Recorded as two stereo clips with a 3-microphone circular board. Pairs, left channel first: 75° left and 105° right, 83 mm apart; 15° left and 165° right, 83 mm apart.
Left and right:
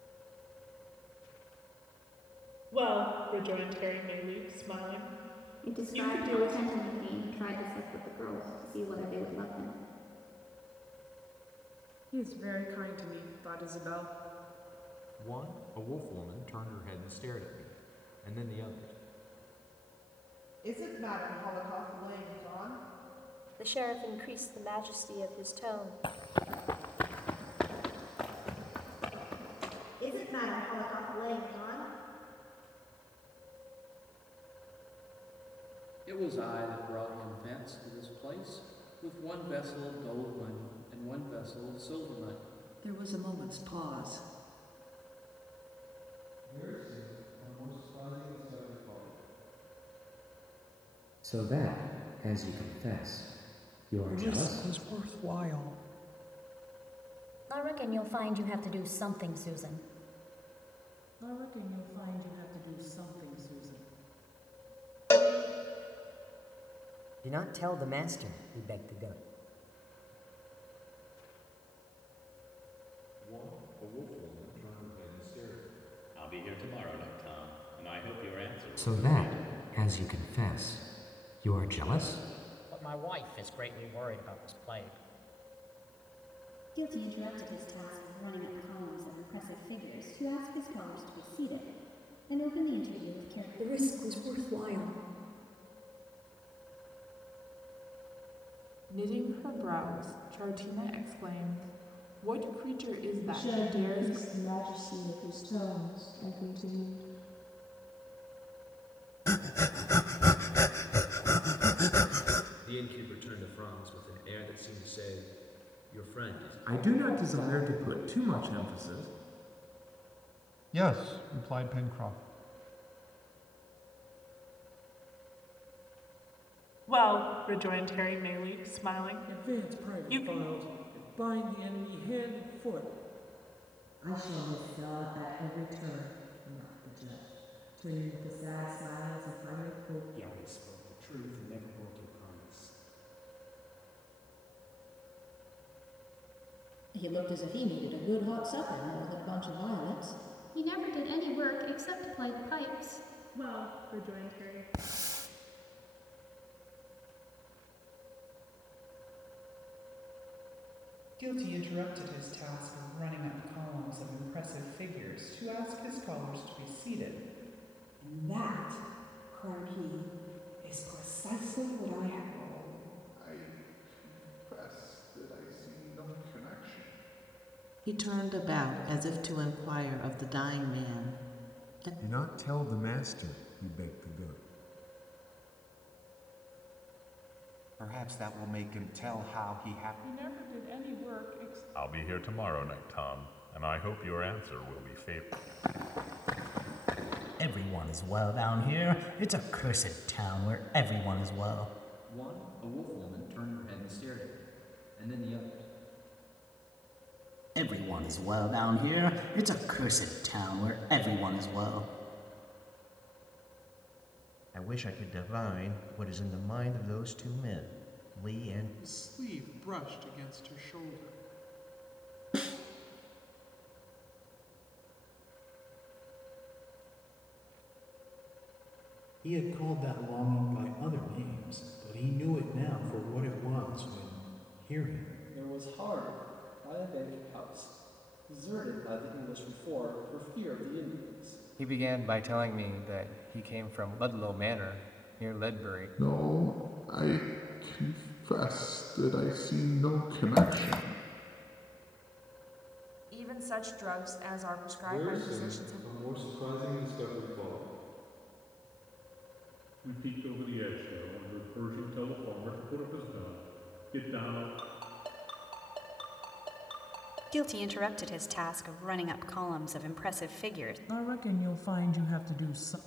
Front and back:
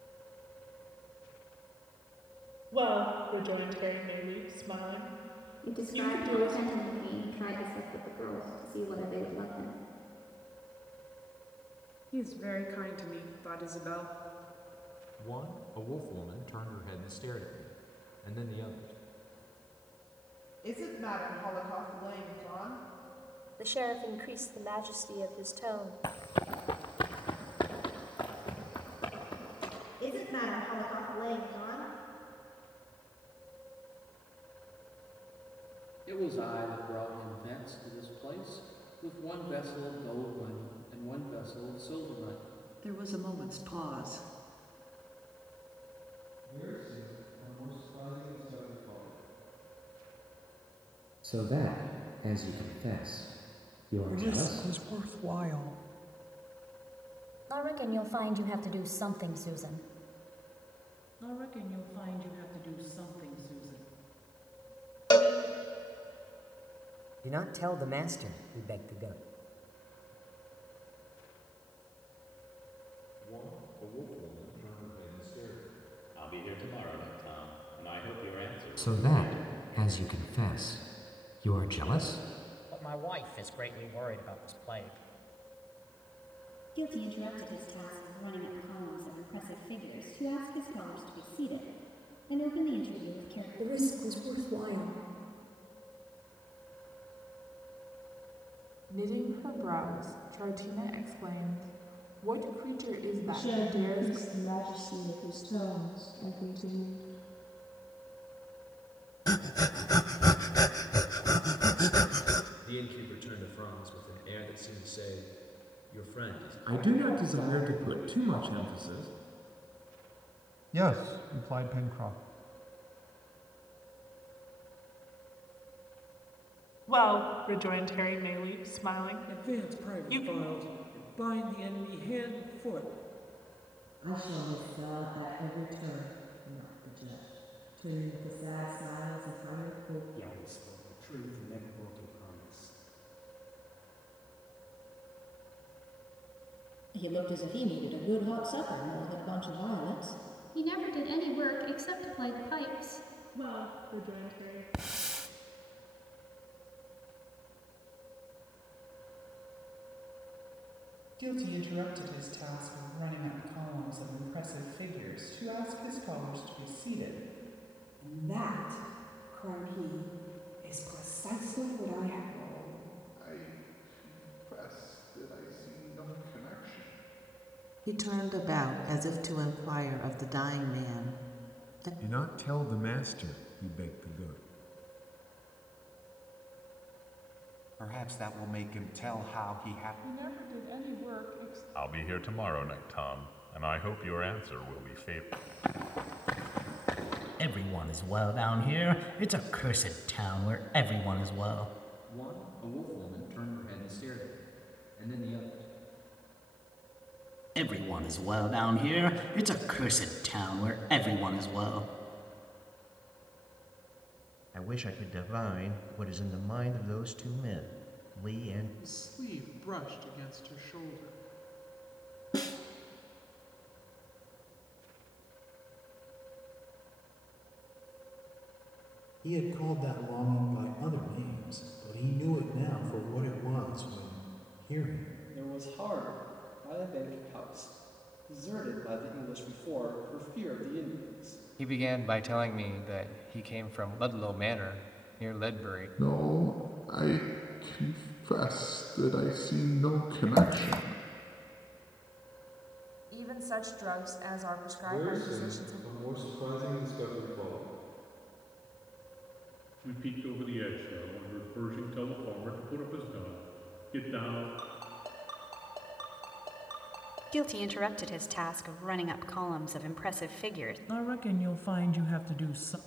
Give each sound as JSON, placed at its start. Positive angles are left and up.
{"t": 2.7, "sound": "a woman speaking", "azimuth_deg": -130, "distance_m": 5.0}
{"t": 5.6, "sound": "a woman speaking", "azimuth_deg": 0, "distance_m": 3.0}
{"t": 12.1, "sound": "a woman speaking", "azimuth_deg": -45, "distance_m": 4.0}
{"t": 15.2, "sound": "a man speaking", "azimuth_deg": 10, "distance_m": 1.8}
{"t": 20.6, "sound": "a woman speaking", "azimuth_deg": -45, "distance_m": 7.5}
{"t": 23.6, "sound": "a woman speaking", "azimuth_deg": -150, "distance_m": 1.0}
{"t": 26.0, "sound": "running footsteps", "azimuth_deg": 50, "distance_m": 1.1}
{"t": 30.0, "sound": "a woman speaking", "azimuth_deg": 15, "distance_m": 3.5}
{"t": 36.1, "sound": "a man speaking", "azimuth_deg": -20, "distance_m": 5.5}
{"t": 42.8, "sound": "a woman speaking", "azimuth_deg": -90, "distance_m": 3.5}
{"t": 46.5, "sound": "a man speaking", "azimuth_deg": -135, "distance_m": 7.5}
{"t": 51.2, "sound": "a man speaking", "azimuth_deg": -155, "distance_m": 6.0}
{"t": 54.1, "sound": "a woman speaking", "azimuth_deg": -150, "distance_m": 1.2}
{"t": 57.5, "sound": "a woman speaking", "azimuth_deg": -145, "distance_m": 1.4}
{"t": 61.2, "sound": "a woman speaking", "azimuth_deg": -55, "distance_m": 5.0}
{"t": 65.1, "sound": "a cowbell", "azimuth_deg": 20, "distance_m": 1.7}
{"t": 67.2, "sound": "a man speaking", "azimuth_deg": -135, "distance_m": 1.2}
{"t": 73.2, "sound": "a man speaking", "azimuth_deg": -5, "distance_m": 6.5}
{"t": 76.2, "sound": "a man speaking", "azimuth_deg": -15, "distance_m": 6.0}
{"t": 78.8, "sound": "a man speaking", "azimuth_deg": 15, "distance_m": 2.0}
{"t": 82.7, "sound": "a man speaking", "azimuth_deg": 10, "distance_m": 1.7}
{"t": 86.8, "sound": "a woman speaking", "azimuth_deg": 30, "distance_m": 7.0}
{"t": 93.6, "sound": "a woman speaking", "azimuth_deg": -125, "distance_m": 5.0}
{"t": 98.9, "sound": "a woman speaking", "azimuth_deg": -120, "distance_m": 3.0}
{"t": 103.3, "sound": "a woman speaking", "azimuth_deg": 30, "distance_m": 3.5}
{"t": 109.3, "sound": "breathing", "azimuth_deg": 30, "distance_m": 0.6}
{"t": 112.6, "sound": "a man speaking", "azimuth_deg": 5, "distance_m": 4.5}
{"t": 116.7, "sound": "a man speaking", "azimuth_deg": -150, "distance_m": 4.0}
{"t": 120.7, "sound": "a man speaking", "azimuth_deg": 175, "distance_m": 1.0}
{"t": 126.9, "sound": "a woman speaking", "azimuth_deg": 15, "distance_m": 1.8}
{"t": 129.3, "sound": "a man speaking", "azimuth_deg": -40, "distance_m": 4.0}
{"t": 134.0, "sound": "a woman speaking", "azimuth_deg": -145, "distance_m": 5.5}
{"t": 140.2, "sound": "a man speaking", "azimuth_deg": -25, "distance_m": 8.0}
{"t": 146.9, "sound": "a woman speaking", "azimuth_deg": 30, "distance_m": 6.0}
{"t": 150.6, "sound": "a woman speaking", "azimuth_deg": 25, "distance_m": 3.5}
{"t": 153.3, "sound": "a woman speaking", "azimuth_deg": -155, "distance_m": 3.0}
{"t": 154.7, "sound": "a hiss", "azimuth_deg": -80, "distance_m": 1.1}
{"t": 161.2, "sound": "a woman speaking", "azimuth_deg": -130, "distance_m": 6.5}
{"t": 168.0, "sound": "a woman speaking", "azimuth_deg": -95, "distance_m": 8.0}
{"t": 172.3, "sound": "a man speaking", "azimuth_deg": -25, "distance_m": 10.0}
{"t": 177.9, "sound": "a woman speaking", "azimuth_deg": -115, "distance_m": 2.0}
{"t": 182.0, "sound": "a man speaking", "azimuth_deg": 50, "distance_m": 1.7}
{"t": 187.8, "sound": "a man speaking", "azimuth_deg": -40, "distance_m": 1.6}
{"t": 190.0, "sound": "a woman speaking", "azimuth_deg": -150, "distance_m": 1.5}
{"t": 191.8, "sound": "a man speaking", "azimuth_deg": 45, "distance_m": 1.2}
{"t": 195.3, "sound": "running footsteps", "azimuth_deg": -55, "distance_m": 3.0}
{"t": 197.4, "sound": "a man speaking", "azimuth_deg": 60, "distance_m": 1.3}
{"t": 202.1, "sound": "a man speaking", "azimuth_deg": -20, "distance_m": 4.0}
{"t": 207.6, "sound": "a man speaking", "azimuth_deg": -70, "distance_m": 2.0}
{"t": 214.5, "sound": "a man speaking", "azimuth_deg": 140, "distance_m": 1.2}
{"t": 218.8, "sound": "a woman speaking", "azimuth_deg": -15, "distance_m": 2.5}
{"t": 222.3, "sound": "a snare drum", "azimuth_deg": -25, "distance_m": 1.6}
{"t": 229.2, "sound": "a man speaking", "azimuth_deg": 0, "distance_m": 5.5}
{"t": 235.3, "sound": "a man speaking", "azimuth_deg": -85, "distance_m": 5.5}
{"t": 241.6, "sound": "a man speaking", "azimuth_deg": -60, "distance_m": 1.0}
{"t": 246.0, "sound": "a man speaking", "azimuth_deg": 40, "distance_m": 3.5}
{"t": 250.4, "sound": "dripping", "azimuth_deg": 165, "distance_m": 0.8}
{"t": 253.1, "sound": "a woman speaking", "azimuth_deg": -135, "distance_m": 2.0}
{"t": 254.8, "sound": "a man speaking", "azimuth_deg": -115, "distance_m": 7.0}
{"t": 259.8, "sound": "a man speaking", "azimuth_deg": -70, "distance_m": 3.5}
{"t": 264.6, "sound": "a ringtone", "azimuth_deg": -110, "distance_m": 4.5}
{"t": 267.3, "sound": "a woman speaking", "azimuth_deg": -15, "distance_m": 1.0}
{"t": 270.9, "sound": "a woman speaking", "azimuth_deg": 65, "distance_m": 1.3}